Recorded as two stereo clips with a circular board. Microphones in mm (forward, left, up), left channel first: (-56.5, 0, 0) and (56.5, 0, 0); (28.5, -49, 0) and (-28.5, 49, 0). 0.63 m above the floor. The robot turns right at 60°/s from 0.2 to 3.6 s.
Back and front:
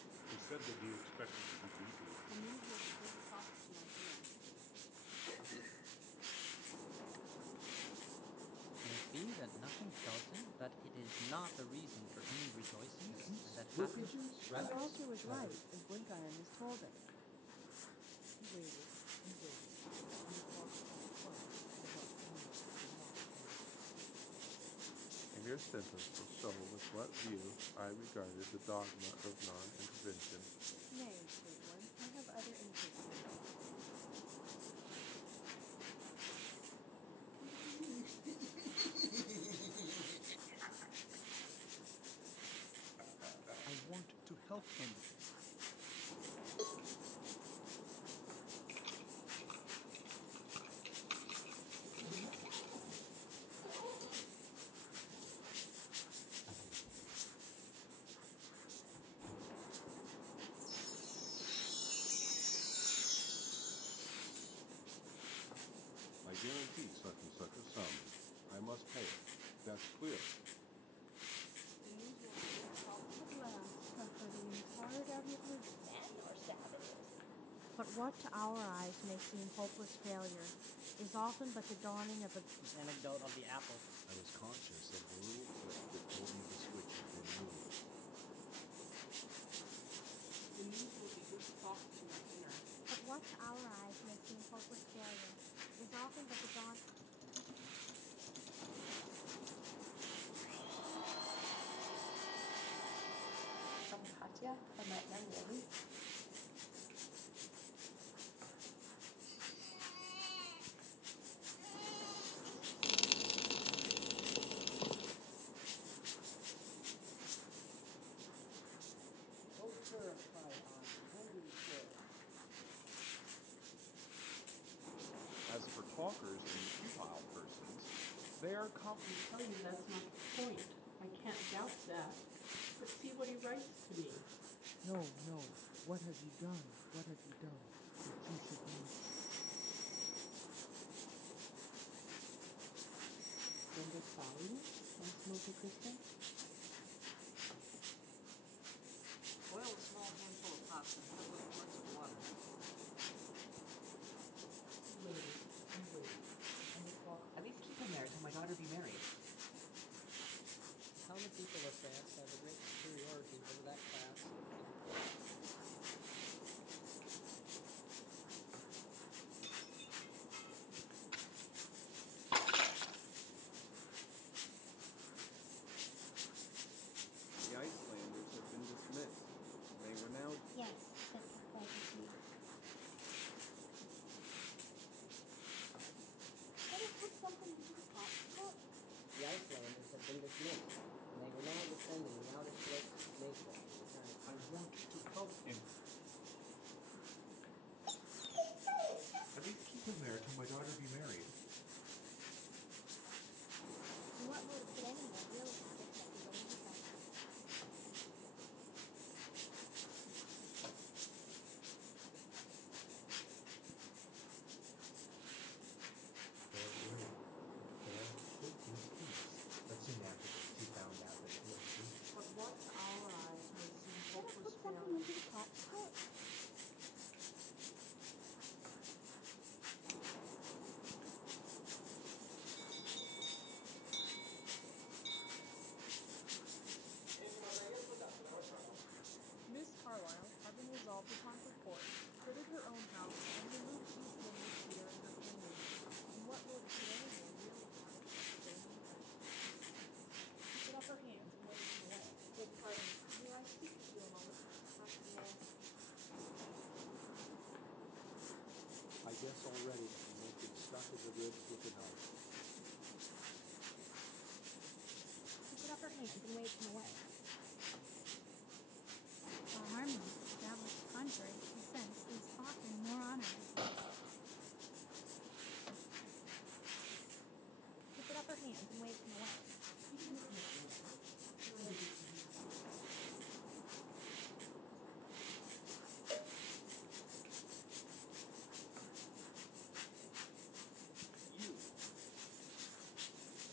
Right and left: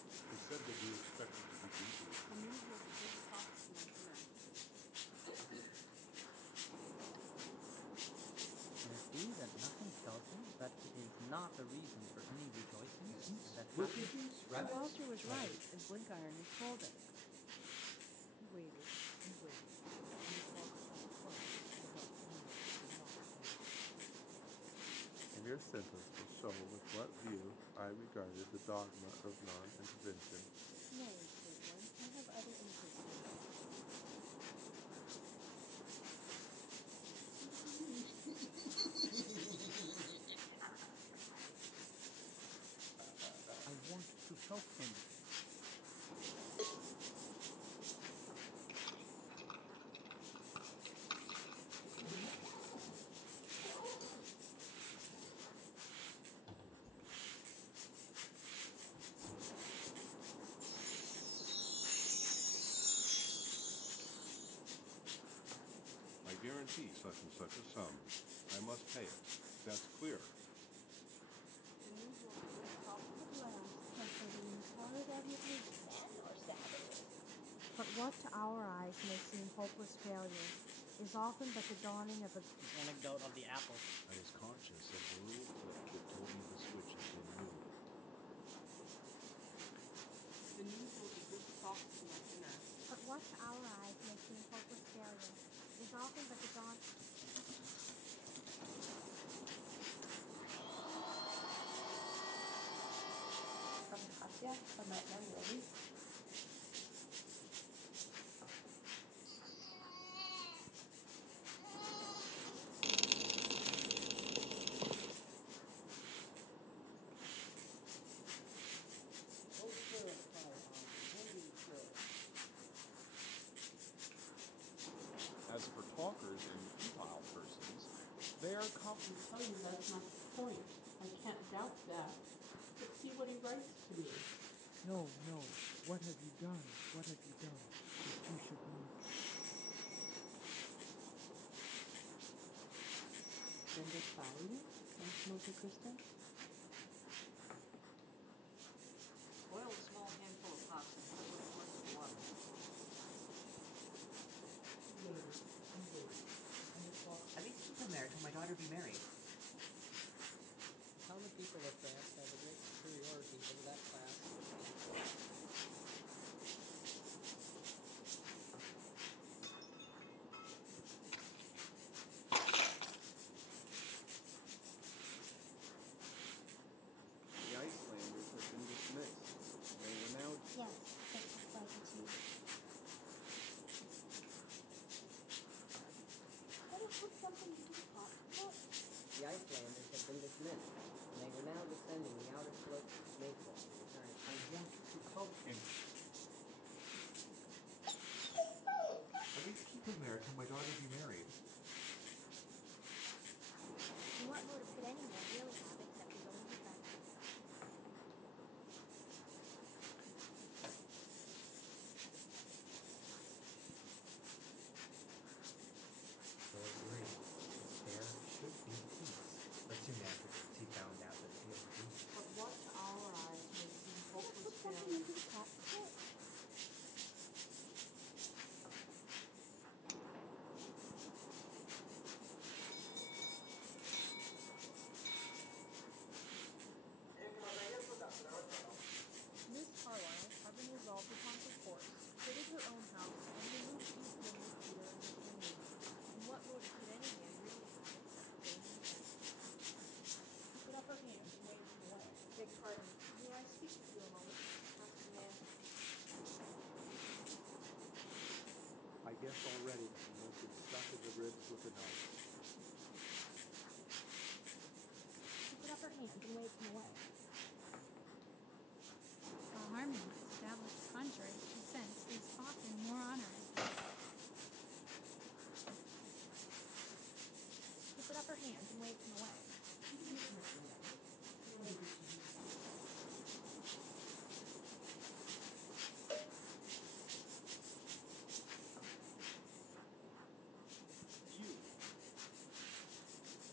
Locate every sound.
0.3 s a man speaking: 125° right, 1.5 m; by 2.2 s 15° right, 1.5 m
2.3 s a woman speaking: straight behind, 1.2 m; by 4.3 s 100° right, 1.2 m
5.2 s throat clearing: 100° right, 2.5 m
8.8 s a man speaking: 95° left, 1.0 m
13.1 s a man speaking: 30° left, 7 m
14.6 s a woman speaking: 45° left, 0.8 m
18.4 s a woman speaking: 170° left, 0.7 m
25.4 s a man speaking: 115° right, 0.6 m
30.9 s a woman speaking: 85° left, 1.0 m
37.4 s laughter: 70° left, 5 m
43.6 s a man speaking: 95° left, 0.7 m
46.6 s a cowbell: 45° left, 1.9 m
48.7 s keys jangling: 10° right, 4 m
51.8 s a zipper: 25° right, 1.7 m
56.5 s a cupboard door: 70° left, 1.6 m
60.6 s a chime: 90° left, 2 m
66.2 s a man speaking: 20° left, 1.2 m
71.8 s a woman speaking: 170° right, 2 m
73.2 s a woman speaking: 110° left, 0.9 m
75.8 s a woman speaking: 20° right, 3 m
77.8 s a woman speaking: 75° right, 0.6 m
82.6 s a man speaking: 40° left, 1.0 m
84.1 s a man speaking: 45° right, 1.1 m
90.6 s a woman speaking: 15° left, 4 m
92.9 s a woman speaking: 155° left, 0.8 m
96.9 s typing on a keyboard: 15° left, 5.5 m
100.3 s a blender: 5° right, 5.5 m
103.9 s a woman speaking: 55° left, 4.5 m
109.2 s a baby crying: 5° right, 4.5 m
112.8 s frying: 145° left, 0.6 m
119.6 s a man speaking: 70° right, 3.5 m
125.5 s a man speaking: 45° right, 0.7 m
129.1 s a woman speaking: 5° right, 7 m
134.8 s a woman speaking: 5° right, 0.6 m
139.0 s a doorbell: 55° right, 5 m
143.8 s a woman speaking: 35° left, 1.4 m
149.5 s a man speaking: 55° left, 4.5 m
154.9 s a woman speaking: 55° right, 4 m
157.4 s a man speaking: 45° left, 4 m
160.9 s a man speaking: 145° left, 1.3 m
164.8 s a whoosh: 55° right, 7.5 m
169.4 s dishes clattering: straight ahead, 4 m
171.1 s crushing: 35° right, 5.5 m
177.4 s a man speaking: 150° left, 1.2 m
180.5 s a woman speaking: 165° left, 2 m
186.7 s a woman speaking: 45° right, 1.8 m
189.2 s a man speaking: 45° left, 2.5 m
194.3 s a man speaking: 50° left, 5 m
197.9 s a dog barking: 15° right, 0.9 m
199.3 s a man speaking: 10° left, 5 m
204.2 s a woman speaking: 45° left, 1.6 m
210.6 s a microwave: 35° left, 3.5 m
216.5 s a man speaking: 40° left, 3.5 m
222.2 s a woman speaking: 35° left, 5 m
224.2 s a woman speaking: 120° left, 1.1 m
229.9 s scissors: 175° left, 0.8 m
232.6 s a bell: 5° left, 1.0 m
239.5 s a woman speaking: 140° left, 1.1 m
246.1 s a woman speaking: 20° left, 0.9 m
250.5 s a woman speaking: 25° right, 3 m
252.4 s a woman speaking: 50° left, 8 m
259.1 s a man speaking: 175° left, 1.2 m
265.5 s a woman speaking: 110° right, 1.5 m
269.6 s a woman speaking: 155° right, 1.0 m
273.6 s a gunshot: 30° left, 0.6 m
275.7 s a microwave: 75° left, 0.9 m
278.0 s a woman speaking: 135° right, 1.0 m
279.9 s a woman speaking: 40° right, 9.5 m
286.1 s a cowbell: 5° left, 0.7 m
291.2 s a man speaking: 120° left, 1.6 m